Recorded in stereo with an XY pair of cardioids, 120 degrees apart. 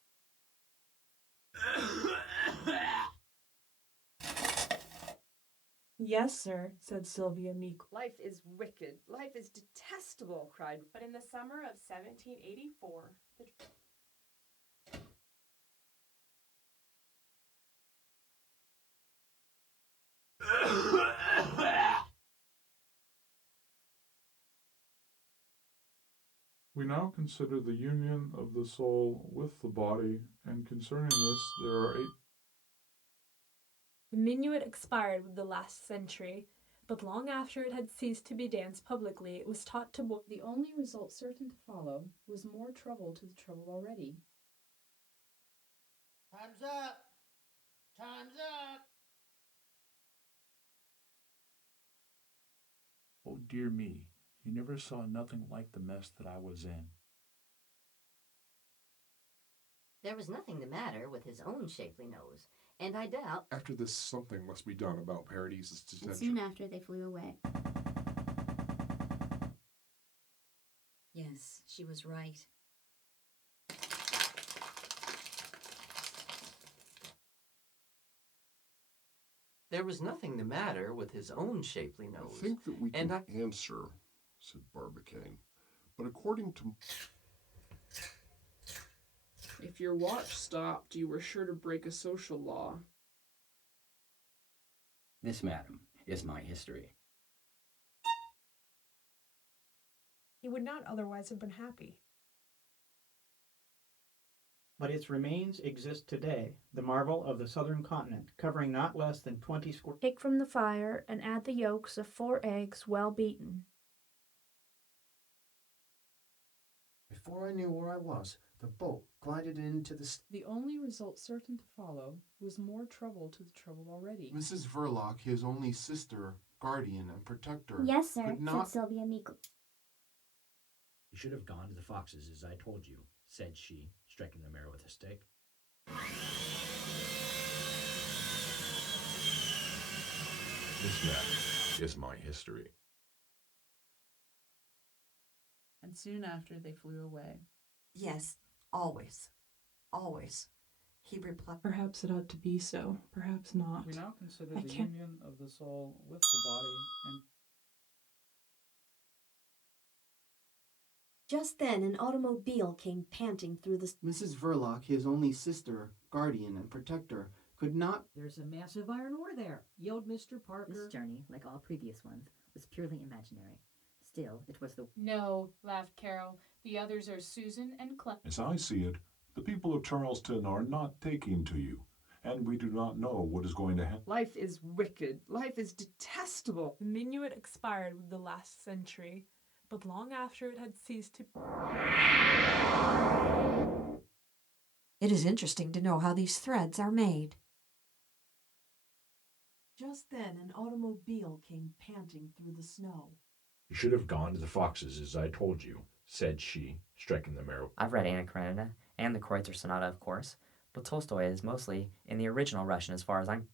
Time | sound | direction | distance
1.5 | a cough | 50° right | 1.7 m
4.2 | cutlery clinking | 45° right | 1.1 m
6.0 | a woman speaking | 70° right | 1.5 m
7.9 | a woman speaking | 65° right | 0.8 m
10.9 | a woman speaking | 70° right | 2 m
13.6 | a microwave | 50° right | 1.0 m
20.4 | a cough | 60° right | 0.8 m
26.8 | a man speaking | 65° right | 0.8 m
31.1 | a bell | 55° right | 1.3 m
34.1 | a woman speaking | 50° right | 1.1 m
40.3 | a woman speaking | 65° right | 1.6 m
46.3 | a man speaking | 55° right | 1.3 m
53.2 | a man speaking | 50° right | 1.0 m
60.0 | a woman speaking | 60° right | 1.0 m
63.5 | a man speaking | 70° right | 0.5 m
66.0 | a woman speaking | 50° right | 1.4 m
67.4 | a gunshot | 40° right | 1.0 m
71.1 | a woman speaking | 60° right | 1.1 m
73.7 | crumpling | 55° right | 0.9 m
79.7 | a woman speaking | 55° right | 0.9 m
82.2 | a man speaking | 40° right | 1.1 m
86.8 | chewing | 55° right | 2.0 m
89.6 | a woman speaking | 50° right | 1.8 m
95.2 | a man speaking | 65° right | 1.5 m
98.0 | a violin | 70° right | 0.5 m
100.4 | a woman speaking | 65° left | 0.7 m
104.8 | a man speaking | 65° right | 0.9 m
110.0 | a woman speaking | 30° right | 0.7 m
117.1 | a man speaking | 70° right | 2 m
120.3 | a woman speaking | 45° right | 0.9 m
124.3 | a man speaking | 70° right | 2 m
127.8 | a woman speaking | 65° right | 0.5 m
129.4 | cutlery clinking | 60° right | 1.3 m
131.1 | a man speaking | 55° right | 1.8 m
135.9 | sawing | 60° right | 1.2 m
140.8 | a man speaking | 50° right | 0.7 m
145.8 | a woman speaking | 50° right | 1.1 m
147.9 | a woman speaking | 60° right | 1.9 m
151.6 | a woman speaking | 60° right | 0.8 m
153.8 | a man speaking | 45° right | 0.9 m
156.2 | a bell | 65° right | 1.9 m
161.3 | a woman speaking | 60° right | 1.4 m
164.0 | a man speaking | 65° right | 1.6 m
168.2 | a man speaking | 35° right | 1.1 m
170.7 | a man speaking | 50° right | 1.6 m
175.0 | a woman speaking | 70° right | 2.0 m
178.2 | a man speaking | 60° right | 1.5 m
184.1 | a woman speaking | 40° right | 1.0 m
186.8 | a woman speaking | 20° right | 0.7 m
191.3 | a whoosh | 50° right | 1.3 m
195.0 | a woman speaking | 20° right | 0.8 m
199.8 | a woman speaking | 50° right | 1.4 m
203.7 | a man speaking | 65° right | 0.9 m
207.8 | a man speaking | 30° right | 0.7 m